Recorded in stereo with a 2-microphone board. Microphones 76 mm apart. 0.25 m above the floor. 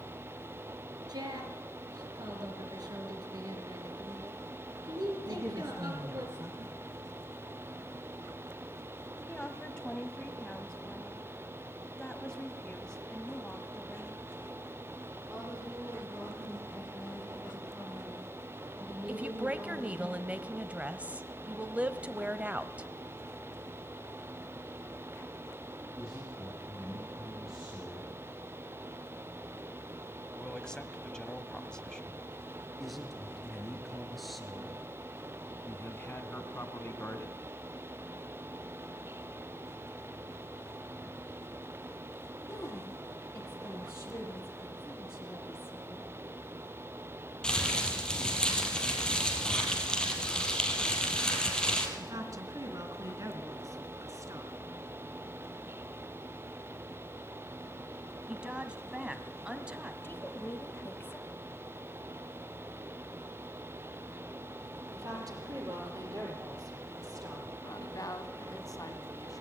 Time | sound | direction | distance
1.1 | a woman speaking | 60° right (ahead or behind) | 5 m
5.3 | a woman speaking | 40° right (ahead or behind) | 4 m
9.3 | a woman speaking | 10° left (ahead or behind) | 1.4 m
15.3 | a woman speaking | 10° right (ahead or behind) | 7.5 m
19.1 | a woman speaking | 20° right (ahead or behind) | 0.9 m
26.0 | a man speaking | 5° right (ahead or behind) | 6 m
30.3 | a man speaking | 10° left (ahead or behind) | 1.2 m
32.8 | a man speaking | centre (ahead or behind) | 3.5 m
35.7 | a man speaking | 30° left (ahead or behind) | 2.5 m
42.5 | a woman speaking | 30° left (ahead or behind) | 6 m
47.4 | crumpling | 10° left (ahead or behind) | 3 m
52.0 | a woman speaking | 45° right (ahead or behind) | 3.5 m
58.3 | a woman speaking | 15° right (ahead or behind) | 1.8 m
60.0 | a woman speaking | 30° left (ahead or behind) | 1.6 m
64.9 | a woman speaking | 55° right (ahead or behind) | 7 m
67.6 | a woman speaking | 50° left (ahead or behind) | 2.5 m